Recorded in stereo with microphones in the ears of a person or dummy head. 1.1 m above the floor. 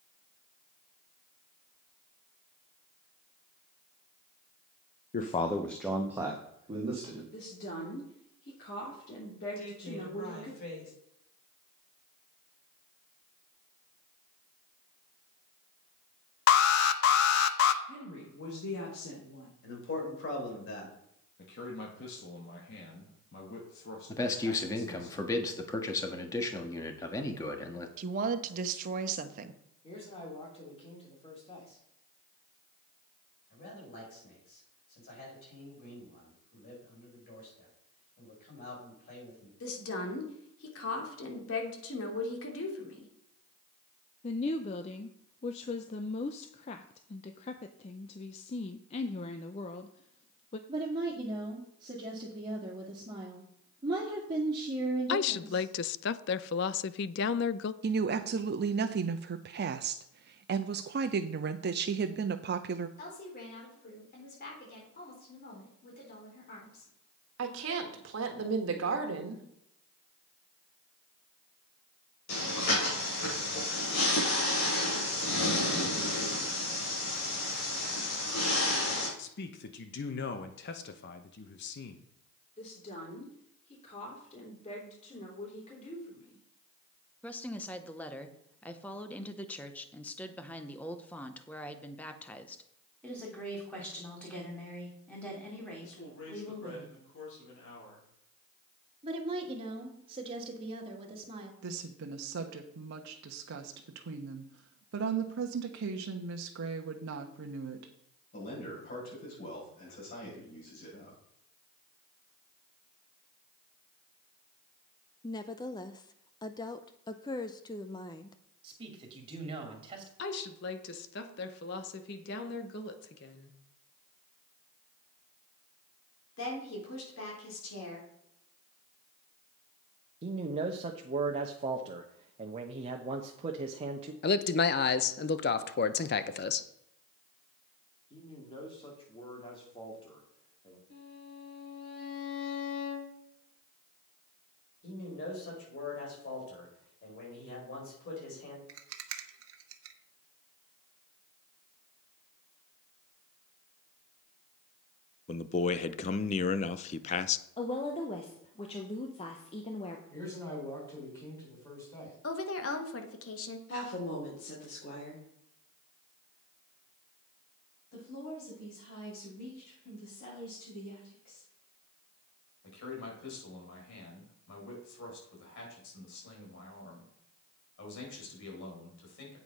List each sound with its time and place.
5.1 s a man speaking: 45° left (ahead or behind), 0.7 m; by 7.2 s 30° right (ahead or behind), 2 m
7.3 s a woman speaking: 60° left (ahead or behind), 2.5 m
9.6 s a woman speaking: 50° left (ahead or behind), 5 m
16.5 s an alarm: 65° left (ahead or behind), 0.7 m
17.8 s a woman speaking: 85° left, 3 m
19.6 s a man speaking: 75° left (ahead or behind), 4 m
21.4 s a man speaking: 65° left (ahead or behind), 1.9 m
24.1 s a man speaking: 20° left (ahead or behind), 1.5 m
28.0 s a woman speaking: 45° right (ahead or behind), 1.0 m
29.8 s a man speaking: 30° left (ahead or behind), 3.5 m
33.5 s a man speaking: 50° left (ahead or behind), 7 m
39.6 s a woman speaking: 85° left, 2.5 m
44.2 s a woman speaking: 35° left (ahead or behind), 0.6 m
50.7 s a woman speaking: 25° right (ahead or behind), 2 m
55.1 s a woman speaking: 60° left (ahead or behind), 0.6 m
57.8 s a woman speaking: 55° right (ahead or behind), 0.6 m
63.0 s a woman speaking: 50° left (ahead or behind), 4.5 m
67.4 s a woman speaking: 70° right (ahead or behind), 1.6 m
72.3 s breathing: 60° left (ahead or behind), 5 m
79.2 s a man speaking: 50° left (ahead or behind), 0.9 m
82.6 s a woman speaking: 40° left (ahead or behind), 3.5 m
87.2 s a woman speaking: 5° left (ahead or behind), 0.9 m
93.0 s a woman speaking: centre (ahead or behind), 3.5 m
95.8 s a man speaking: 75° left (ahead or behind), 4 m
99.0 s a woman speaking: 30° right (ahead or behind), 2 m
101.6 s a woman speaking: 65° right (ahead or behind), 1.0 m
108.3 s a man speaking: 50° left (ahead or behind), 6 m
115.2 s a woman speaking: 15° left (ahead or behind), 0.5 m
118.6 s a man speaking: 30° right (ahead or behind), 2.5 m
120.2 s a woman speaking: 55° left (ahead or behind), 1.2 m
126.4 s a woman speaking: 75° left (ahead or behind), 4 m
130.2 s a man speaking: 30° right (ahead or behind), 0.8 m
134.2 s a man speaking: 45° left (ahead or behind), 0.7 m
138.1 s a man speaking: 25° left (ahead or behind), 2.5 m
140.9 s a violin: 65° left (ahead or behind), 3.5 m
144.8 s a man speaking: 50° left (ahead or behind), 5 m
148.7 s a rattle: 85° right, 1.0 m
155.3 s a man speaking: 35° left (ahead or behind), 0.5 m
157.6 s a woman speaking: 25° left (ahead or behind), 1.0 m
160.1 s a man speaking: 15° left (ahead or behind), 5 m
162.2 s a woman speaking: 65° left (ahead or behind), 1.3 m
163.7 s a woman speaking: 65° left (ahead or behind), 3.5 m
167.9 s a woman speaking: 55° left (ahead or behind), 6 m
172.6 s a man speaking: 70° left (ahead or behind), 4.5 m